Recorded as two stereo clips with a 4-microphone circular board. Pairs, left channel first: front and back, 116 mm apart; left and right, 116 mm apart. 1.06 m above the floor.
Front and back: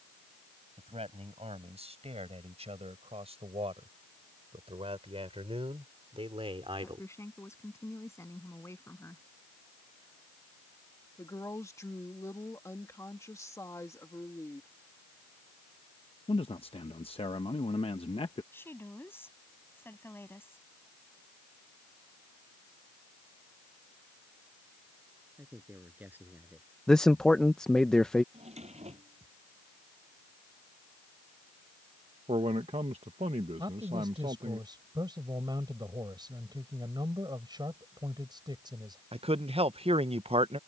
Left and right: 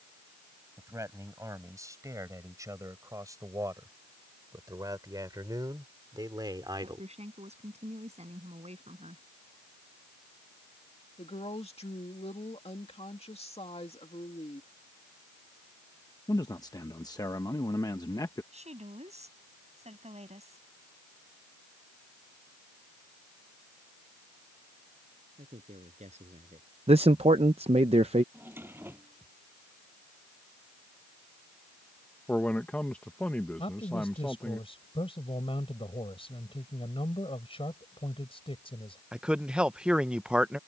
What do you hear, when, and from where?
0.8 s a man speaking: 155° right; by 7.1 s 140° right
6.8 s a woman speaking: 65° right
11.2 s a woman speaking: 65° left
16.3 s a man speaking: 35° left
18.5 s a woman speaking: 70° right
25.4 s a man speaking: 105° right
26.9 s a man speaking: 85° right
28.3 s a drawer: 160° right
32.3 s a man speaking: 165° left
33.6 s a man speaking: 130° left
39.1 s a man speaking: 170° right